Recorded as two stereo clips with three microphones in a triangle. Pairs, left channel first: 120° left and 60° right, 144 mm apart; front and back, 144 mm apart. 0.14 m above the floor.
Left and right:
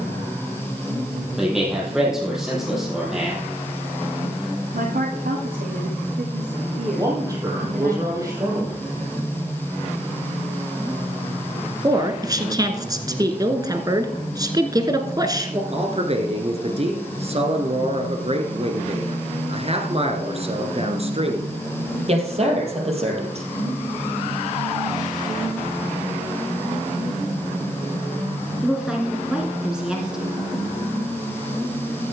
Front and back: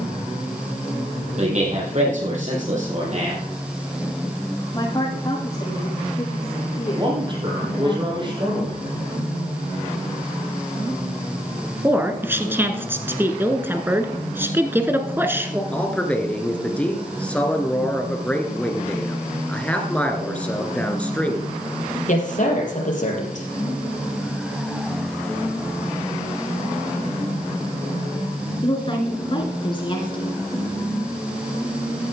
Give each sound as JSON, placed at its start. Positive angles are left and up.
{"t": 1.4, "sound": "a man speaking", "azimuth_deg": -145, "distance_m": 4.0}
{"t": 4.7, "sound": "a woman speaking", "azimuth_deg": -65, "distance_m": 8.0}
{"t": 7.0, "sound": "a man speaking", "azimuth_deg": -125, "distance_m": 5.0}
{"t": 11.8, "sound": "a woman speaking", "azimuth_deg": -110, "distance_m": 1.4}
{"t": 15.7, "sound": "a man speaking", "azimuth_deg": -80, "distance_m": 1.9}
{"t": 22.1, "sound": "a woman speaking", "azimuth_deg": -20, "distance_m": 4.0}
{"t": 28.6, "sound": "a woman speaking", "azimuth_deg": 20, "distance_m": 1.9}